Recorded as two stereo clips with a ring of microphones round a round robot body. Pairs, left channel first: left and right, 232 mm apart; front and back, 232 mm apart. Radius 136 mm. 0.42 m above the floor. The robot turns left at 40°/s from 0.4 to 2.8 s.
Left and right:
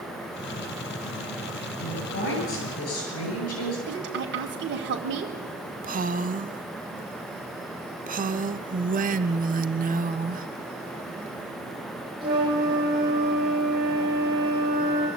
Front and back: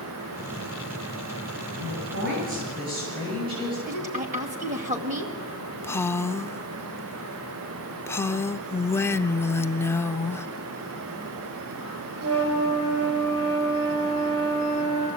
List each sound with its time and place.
1.8 s a woman speaking: 150° left, 9.5 m; by 3.8 s 110° left, 9.5 m
3.9 s a woman speaking: 125° right, 2.5 m
5.8 s a woman speaking: 75° right, 0.9 m
12.2 s a flute: 160° right, 8 m